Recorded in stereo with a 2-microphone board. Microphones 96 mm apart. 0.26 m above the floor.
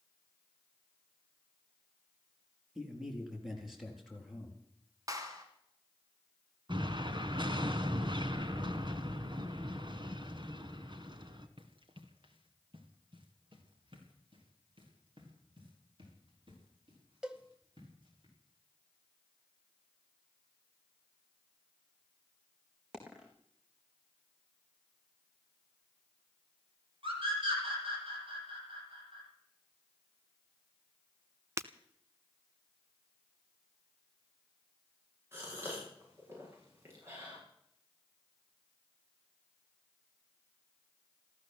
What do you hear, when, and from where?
2.8 s a man speaking: centre (ahead or behind), 5 m
5.1 s a clap: 35° right (ahead or behind), 2.5 m
6.7 s an explosion: 55° right (ahead or behind), 1.3 m
11.6 s running footsteps: 65° right (ahead or behind), 1.8 m; by 18.2 s 60° right (ahead or behind), 10 m
17.2 s a cowbell: 10° right (ahead or behind), 1.0 m
22.9 s a dropped coin: 10° right (ahead or behind), 3.5 m
27.0 s a scream: 70° right (ahead or behind), 7 m
31.6 s breaking glass: 30° right (ahead or behind), 0.7 m
35.3 s a gasp: 25° right (ahead or behind), 9 m